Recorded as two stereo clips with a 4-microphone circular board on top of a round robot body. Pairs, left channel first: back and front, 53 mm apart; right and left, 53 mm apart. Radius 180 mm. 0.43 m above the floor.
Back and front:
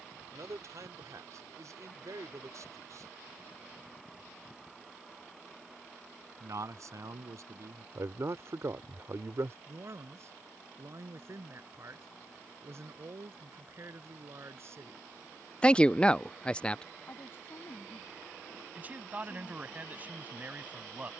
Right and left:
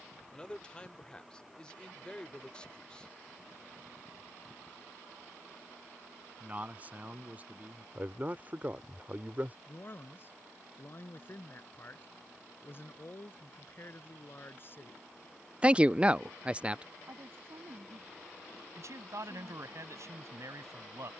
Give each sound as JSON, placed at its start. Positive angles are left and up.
{"t": 0.3, "sound": "a man speaking", "azimuth_deg": -20}
{"t": 6.4, "sound": "a man speaking", "azimuth_deg": 30}
{"t": 8.0, "sound": "a man speaking", "azimuth_deg": 35}
{"t": 9.7, "sound": "a man speaking", "azimuth_deg": -40}
{"t": 15.6, "sound": "a man speaking", "azimuth_deg": 130}
{"t": 17.1, "sound": "a woman speaking", "azimuth_deg": 130}
{"t": 18.8, "sound": "a man speaking", "azimuth_deg": 60}